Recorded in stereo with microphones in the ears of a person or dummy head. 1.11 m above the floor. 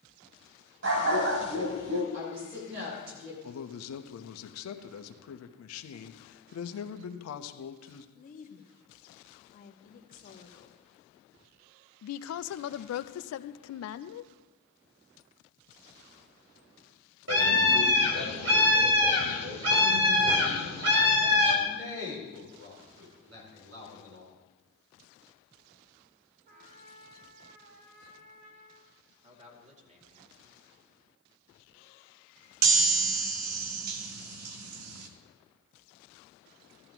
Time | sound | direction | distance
0.8 | a dog barking | 60° right (ahead or behind) | 1.7 m
2.1 | a woman speaking | 55° right (ahead or behind) | 6.5 m
3.4 | a man speaking | 85° left | 1.0 m
8.2 | a woman speaking | 40° left (ahead or behind) | 1.1 m
12.0 | a woman speaking | 75° left (ahead or behind) | 0.5 m
17.3 | a scream | 80° right | 4.5 m
21.6 | a man speaking | 85° right | 4.5 m
26.5 | a trumpet | 55° right (ahead or behind) | 1.2 m
29.2 | a man speaking | 35° right (ahead or behind) | 2.5 m
32.6 | a chime | 85° right | 1.0 m